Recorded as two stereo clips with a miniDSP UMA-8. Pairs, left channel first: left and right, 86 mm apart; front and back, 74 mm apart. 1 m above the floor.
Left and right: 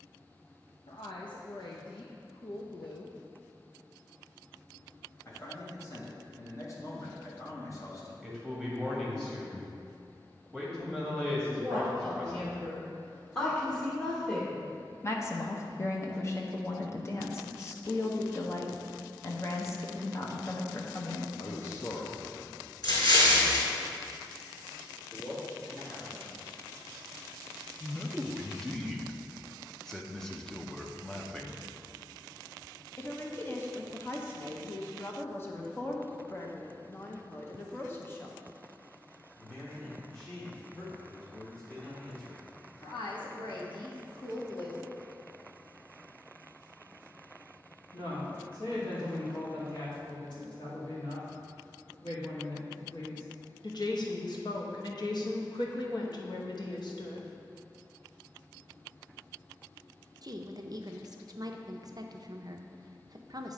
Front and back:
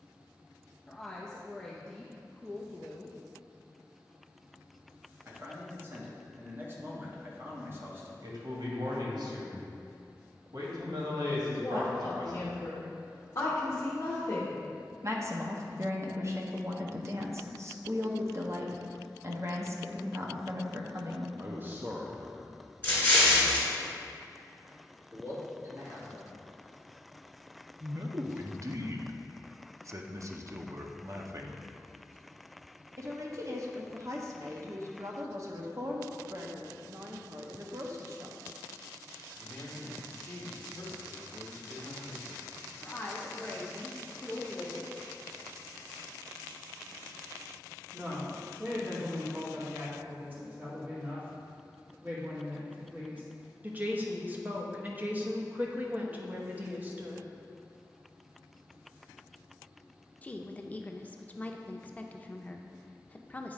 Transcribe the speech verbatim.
Her eyes were a deep, cool blue. I finally consented, and the next moment I found myself st- It will be morning soon. Wait till Menelaus is brought What into of the custody. Emperor? I can see nothing. Maximoff, hearing that Grushenka wanted to dance, squealed with delight, and ran skipping about in front of her, humming. I was sorry. What did happen? No, indeed, said Missus Dilber, laughing. It originated with the housemaid whose brother was a reformed brother now employed in a grocery shop. Marion seemed perfectly worthy to be my husband. Her eyes were a deep, cool blue. No, there is definitely involved on the actual business. That would be enough. Wait one minute, please. To Jason he spoke, and Jason quickly went to where Medea stood. She, with an eagerness which might have been expected from her, had promised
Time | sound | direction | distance
0.9 | a woman speaking | 85° left | 0.6 m
5.2 | a man speaking | 130° left | 1.4 m
8.2 | a man speaking | 175° left | 1.8 m
11.6 | a woman speaking | 25° left | 1.2 m
15.0 | a woman speaking | 140° left | 0.8 m
21.4 | a man speaking | 130° left | 0.6 m
22.8 | an explosion | 65° left | 2 m
25.1 | a man speaking | 140° left | 2 m
27.8 | a man speaking | 170° left | 0.6 m
33.0 | a woman speaking | 150° left | 0.7 m
39.4 | a man speaking | 30° left | 1.2 m
42.8 | a woman speaking | 75° left | 1.5 m
47.9 | a woman speaking | 115° left | 2 m
53.6 | a woman speaking | 115° left | 1.0 m
60.2 | a woman speaking | 65° right | 0.5 m